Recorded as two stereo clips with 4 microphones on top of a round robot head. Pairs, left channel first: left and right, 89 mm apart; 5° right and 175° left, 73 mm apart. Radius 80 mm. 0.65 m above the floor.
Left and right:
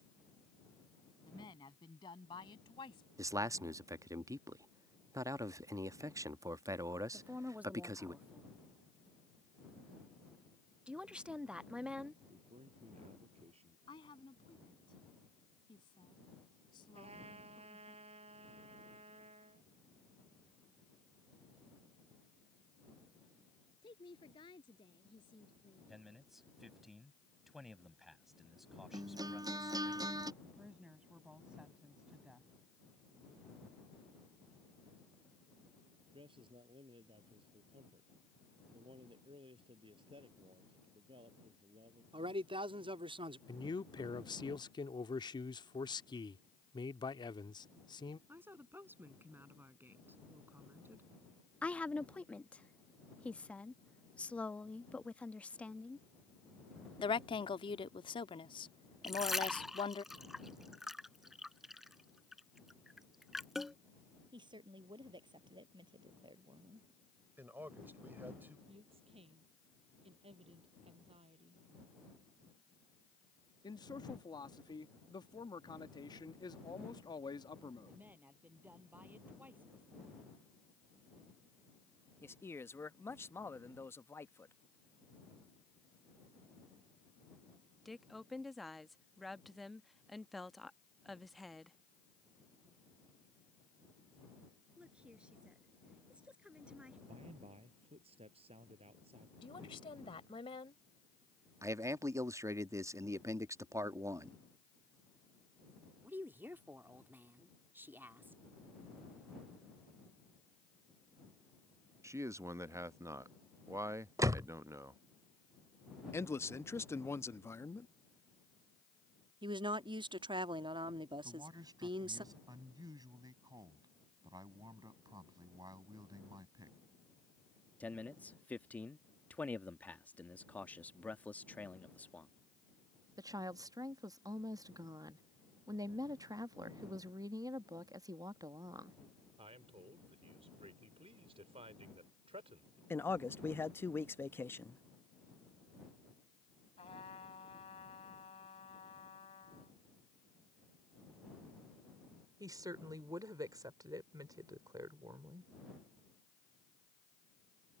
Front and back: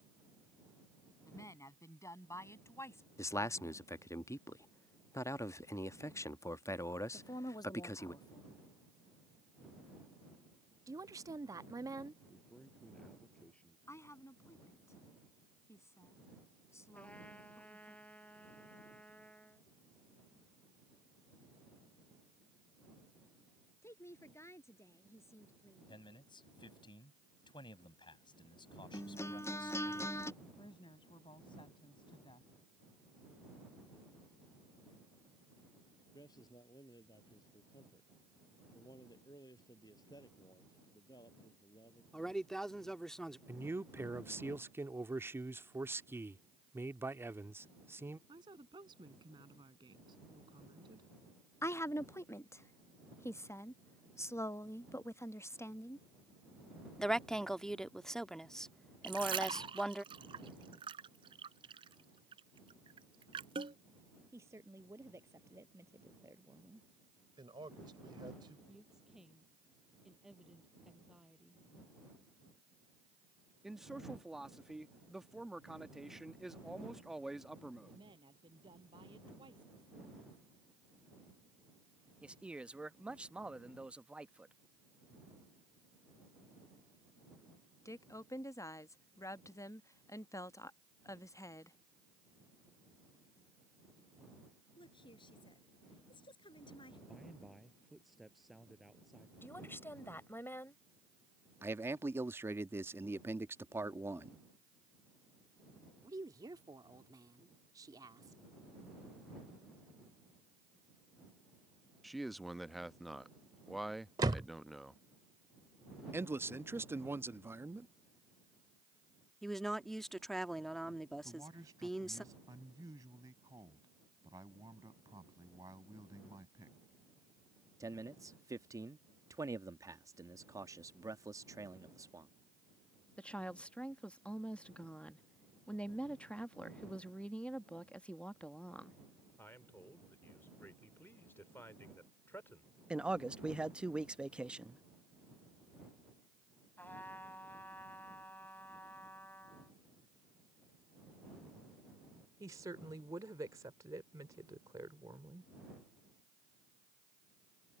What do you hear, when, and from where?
1.3 s a woman speaking: 40° left; by 3.1 s 45° left
3.2 s a man speaking: 45° right
7.1 s a woman speaking: 15° right
10.9 s a woman speaking: 165° right
12.3 s a man speaking: 85° right
13.9 s a woman speaking: 45° left
16.9 s a trumpet: 85° right
23.8 s a woman speaking: 45° left
25.9 s a man speaking: straight ahead
28.9 s a guitar: 50° right
30.4 s a woman speaking: 10° right
36.1 s a man speaking: 50° right
42.1 s a man speaking: 90° right
43.5 s a man speaking: 120° left
48.3 s a woman speaking: 155° right
51.6 s a woman speaking: 20° left
57.0 s a woman speaking: 75° left
59.0 s a splash: 175° right
64.3 s a woman speaking: 125° right
67.4 s a man speaking: 160° right
68.7 s a woman speaking: 100° right
73.6 s a man speaking: 90° left
77.9 s a woman speaking: 160° right
82.2 s a man speaking: 115° left
87.8 s a woman speaking: straight ahead
94.8 s a woman speaking: 10° right
97.1 s a man speaking: 95° right
99.4 s a woman speaking: 55° left
101.6 s a man speaking: 135° right
106.0 s a woman speaking: 155° right
112.0 s a man speaking: 95° right
114.2 s a door slam: 140° right
116.1 s a man speaking: 135° left
119.4 s a woman speaking: 90° right
121.2 s a man speaking: 135° right
127.8 s a man speaking: 160° left
133.2 s a woman speaking: 75° right
139.4 s a man speaking: 70° right
142.9 s a man speaking: 115° left
146.8 s a trumpet: 60° left
152.4 s a woman speaking: 135° right